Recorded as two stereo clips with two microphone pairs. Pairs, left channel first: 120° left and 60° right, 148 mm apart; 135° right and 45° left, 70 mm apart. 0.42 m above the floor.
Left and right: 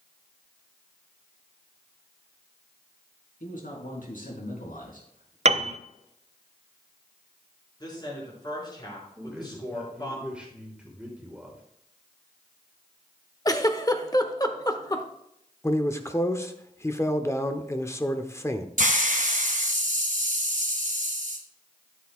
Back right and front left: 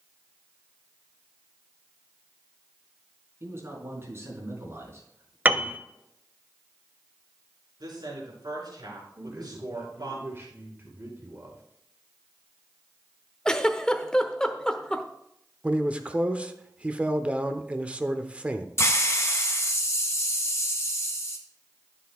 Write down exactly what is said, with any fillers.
He was not one to sentimentalize. This ended the first half with the score bomb. Wish me to rid you of. When he was close, he fell down in a sort of faint.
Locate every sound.
3.4 s a man speaking: 100° left, 4 m
5.5 s a piano: 20° right, 0.6 m
7.8 s a woman speaking: 55° left, 5 m
9.2 s a man speaking: 15° left, 1.8 m
13.4 s a giggle: 160° left, 0.8 m
15.6 s a man speaking: 90° left, 0.8 m
18.8 s a hiss: 85° right, 1.9 m